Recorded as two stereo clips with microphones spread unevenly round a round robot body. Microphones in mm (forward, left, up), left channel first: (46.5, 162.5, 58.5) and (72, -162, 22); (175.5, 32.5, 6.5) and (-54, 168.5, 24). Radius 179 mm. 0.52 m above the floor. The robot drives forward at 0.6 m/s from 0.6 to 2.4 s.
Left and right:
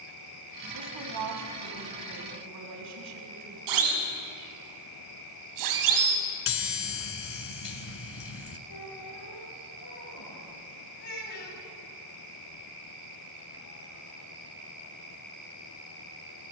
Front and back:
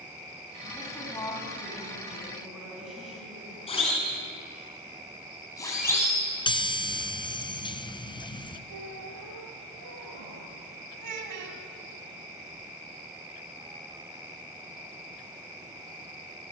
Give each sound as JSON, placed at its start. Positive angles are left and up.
{"t": 0.7, "sound": "a woman speaking", "azimuth_deg": -110, "distance_m": 4.0}
{"t": 3.7, "sound": "a siren", "azimuth_deg": -105, "distance_m": 4.5}
{"t": 6.5, "sound": "a chime", "azimuth_deg": 45, "distance_m": 1.9}
{"t": 8.7, "sound": "a squeak", "azimuth_deg": 140, "distance_m": 5.0}
{"t": 11.0, "sound": "a child speaking", "azimuth_deg": 160, "distance_m": 3.0}